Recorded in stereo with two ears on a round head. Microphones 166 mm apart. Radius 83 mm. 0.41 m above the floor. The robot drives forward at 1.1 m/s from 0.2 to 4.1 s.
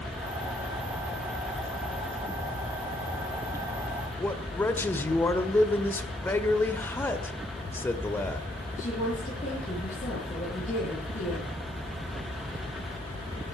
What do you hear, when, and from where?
4.2 s a man speaking: 15° left (ahead or behind), 1.4 m
8.8 s a woman speaking: 35° left (ahead or behind), 7.5 m